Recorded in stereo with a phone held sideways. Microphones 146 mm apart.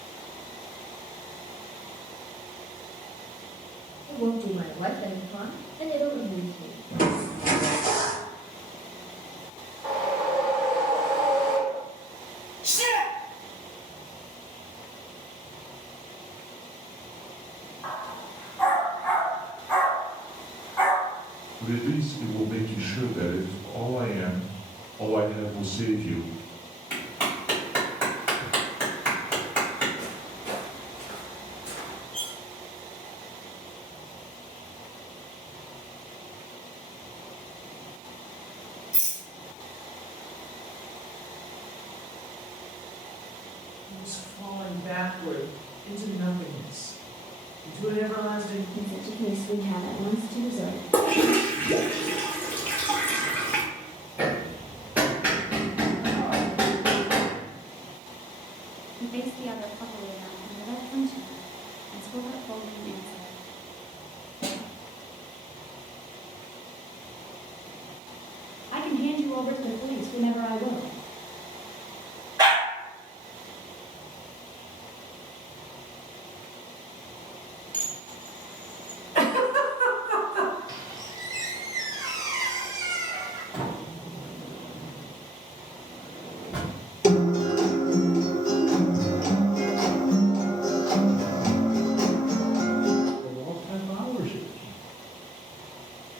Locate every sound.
4.1 s a woman speaking: 45° left (ahead or behind), 0.8 m
6.9 s crushing: 70° left (ahead or behind), 1.1 m
9.8 s a whoosh: 5° right (ahead or behind), 1.3 m
12.6 s a shout: 40° left (ahead or behind), 0.9 m
17.8 s a dog barking: 10° left (ahead or behind), 1.7 m
21.6 s a man speaking: 10° right (ahead or behind), 1.4 m
26.9 s a clap: 10° left (ahead or behind), 1.8 m
30.0 s footsteps: 20° left (ahead or behind), 2.0 m; by 32.0 s 15° right (ahead or behind), 1.5 m
32.1 s cutlery clinking: 35° right (ahead or behind), 0.5 m
38.9 s a rattle: 55° left (ahead or behind), 1.0 m
43.9 s a woman speaking: 10° right (ahead or behind), 1.2 m
48.7 s a woman speaking: 60° left (ahead or behind), 0.9 m
50.9 s a toilet flushing: 10° left (ahead or behind), 0.6 m
54.2 s hammering: 10° right (ahead or behind), 0.8 m
59.0 s a woman speaking: centre (ahead or behind), 0.5 m
64.4 s a snare drum: 35° left (ahead or behind), 1.7 m
68.7 s a woman speaking: 50° left (ahead or behind), 0.5 m
72.4 s a dog barking: 25° right (ahead or behind), 1.3 m
77.7 s dishes clattering: 60° right (ahead or behind), 0.6 m
79.2 s a giggle: 55° left (ahead or behind), 1.4 m
80.7 s a squeak: 25° right (ahead or behind), 0.5 m
83.5 s a sliding door: 5° right (ahead or behind), 1.3 m
87.0 s a guitar: 65° left (ahead or behind), 0.9 m
93.2 s a man speaking: 15° left (ahead or behind), 1.8 m